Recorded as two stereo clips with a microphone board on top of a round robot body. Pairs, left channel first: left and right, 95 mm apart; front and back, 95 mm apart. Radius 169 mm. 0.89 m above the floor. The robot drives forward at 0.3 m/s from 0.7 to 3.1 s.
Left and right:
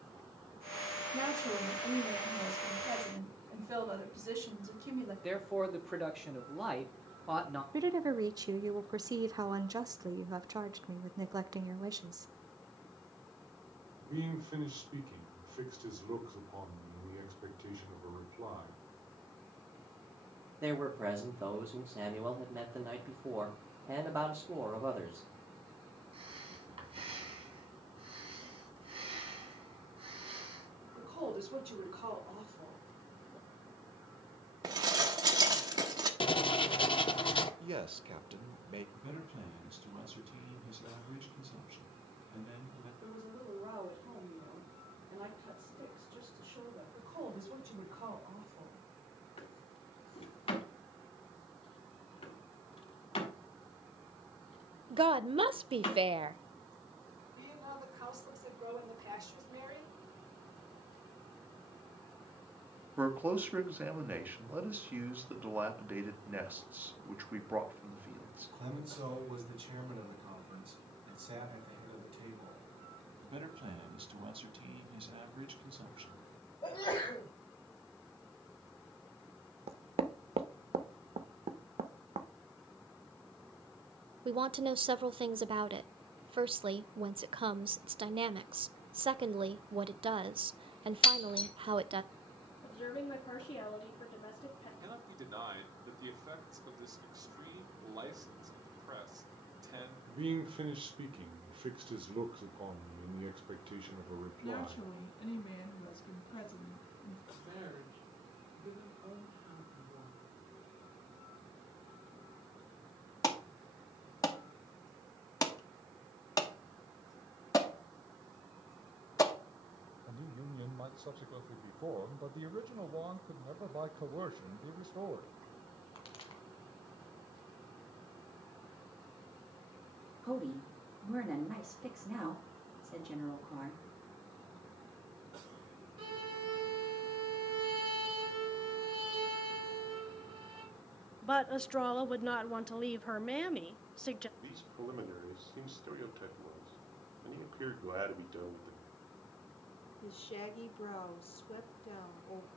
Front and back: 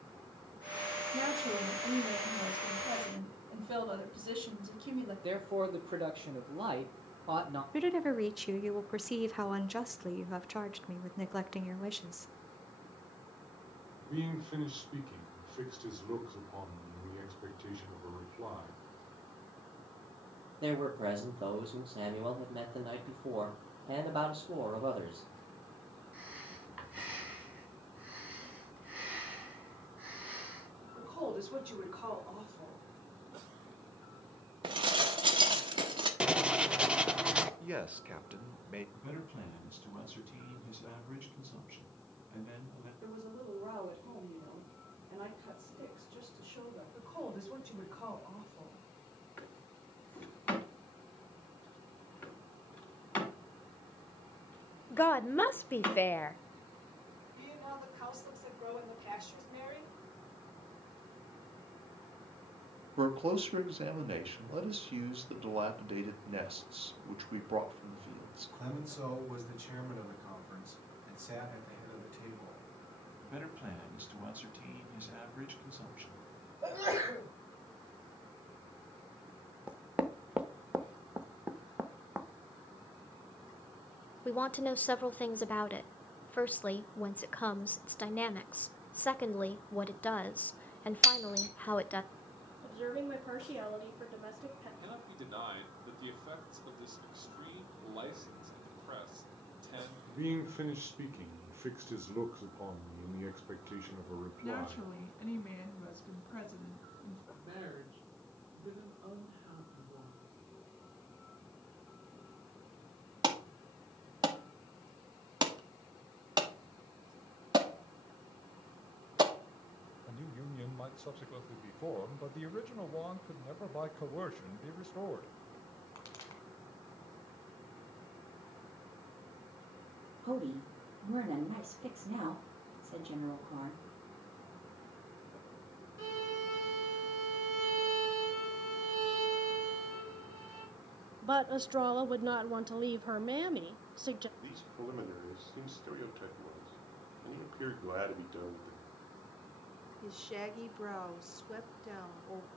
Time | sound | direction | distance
1.1 | a woman speaking | 140° right | 2.5 m
5.2 | a man speaking | straight behind | 1.1 m
7.7 | a woman speaking | 90° right | 0.6 m
14.0 | a man speaking | 140° right | 3.5 m
20.6 | a man speaking | 155° right | 1.6 m
26.1 | breathing | 105° right | 2.5 m
30.9 | a woman speaking | 105° right | 5.5 m
34.6 | dishes clattering | 140° right | 0.7 m
36.2 | writing | 100° left | 0.8 m
37.6 | a man speaking | 105° right | 0.9 m
39.0 | a man speaking | 110° right | 4 m
43.0 | a woman speaking | 125° right | 3 m
46.9 | a woman speaking | 100° right | 6.5 m
49.4 | a drawer | 75° left | 2.0 m
54.9 | a woman speaking | 70° right | 0.5 m
57.4 | a woman speaking | 140° right | 3.5 m
63.0 | a man speaking | 165° right | 1.4 m
68.5 | a man speaking | 115° right | 5.5 m
73.2 | a man speaking | 105° right | 2 m
76.6 | a sneeze | 120° left | 3 m
79.7 | knocking | 100° right | 0.6 m
84.2 | a woman speaking | 70° right | 0.5 m
91.0 | breaking glass | 120° left | 1.1 m
92.6 | a woman speaking | 120° left | 1.9 m
94.8 | a man speaking | 140° right | 1.7 m
100.1 | a man speaking | 115° right | 1.1 m
104.4 | a woman speaking | 75° left | 2.5 m
107.3 | a woman speaking | 130° right | 3 m
113.2 | an alarm | 140° left | 1.5 m
120.1 | a man speaking | 80° right | 0.8 m
126.0 | a pop | 60° left | 1.2 m
130.2 | a woman speaking | 175° right | 2 m
136.0 | a violin | 125° right | 3 m
141.2 | a woman speaking | 170° left | 0.6 m
144.4 | a man speaking | 135° right | 1.7 m
150.0 | a woman speaking | 95° left | 1.3 m